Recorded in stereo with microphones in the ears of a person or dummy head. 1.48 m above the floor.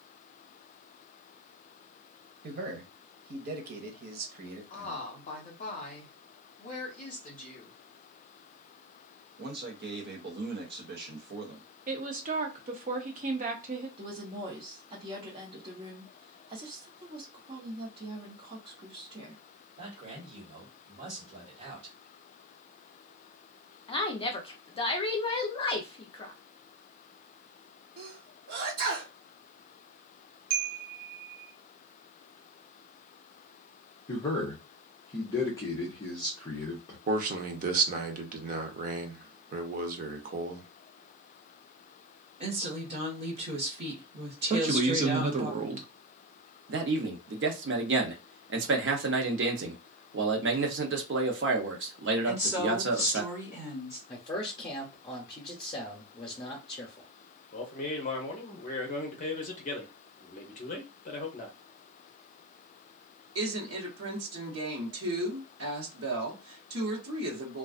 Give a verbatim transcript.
We've heard. He dedicated his creative power. Ah, by the by, where is the Jew? Once I gave a balloon exhibition for them. It was dark before he came back to it. There was a noise at the other end of the room, as if someone was crawling up the iron corkscrew stair. Not Granny, you know. You mustn't let it out. And I never kept a diary in my life, he cried. To her, he dedicated his creative... Fortunately, this night it did not rain, but it was very cold. Instantly, Don leaped to his feet, with tail straight out. In the world. That evening, the guests met again, and spent half the night in dancing, while a magnificent display of fireworks lighted up and the so piazza of... And so the story ends. My first camp on Puget Sound was not cheerful. Well, for me, tomorrow morning, we're going to pay a visit together. Maybe too late, but I hope not. Isn't it a Princeton game, too? Asked Belle. Two or three of the boys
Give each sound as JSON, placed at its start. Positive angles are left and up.
{"t": 2.4, "sound": "a man speaking", "side_deg": -50, "distance_m": 0.9}
{"t": 4.7, "sound": "a woman speaking", "side_deg": 35, "distance_m": 1.1}
{"t": 9.4, "sound": "a man speaking", "side_deg": -60, "distance_m": 0.7}
{"t": 11.9, "sound": "a woman speaking", "side_deg": -45, "distance_m": 0.6}
{"t": 14.0, "sound": "a woman speaking", "side_deg": -30, "distance_m": 1.0}
{"t": 19.8, "sound": "a man speaking", "side_deg": -40, "distance_m": 1.5}
{"t": 23.9, "sound": "a woman speaking", "side_deg": 25, "distance_m": 0.6}
{"t": 28.0, "sound": "a sneeze", "side_deg": -60, "distance_m": 0.7}
{"t": 30.5, "sound": "a chime", "side_deg": -90, "distance_m": 0.6}
{"t": 34.1, "sound": "a man speaking", "side_deg": 25, "distance_m": 0.6}
{"t": 37.1, "sound": "a man speaking", "side_deg": -45, "distance_m": 0.7}
{"t": 42.4, "sound": "a woman speaking", "side_deg": -55, "distance_m": 1.4}
{"t": 44.5, "sound": "a man speaking", "side_deg": -45, "distance_m": 0.6}
{"t": 46.7, "sound": "a man speaking", "side_deg": -60, "distance_m": 0.7}
{"t": 52.2, "sound": "a woman speaking", "side_deg": -15, "distance_m": 1.1}
{"t": 54.1, "sound": "a man speaking", "side_deg": 25, "distance_m": 0.6}
{"t": 57.5, "sound": "a man speaking", "side_deg": 35, "distance_m": 0.7}
{"t": 63.4, "sound": "a woman speaking", "side_deg": -75, "distance_m": 1.0}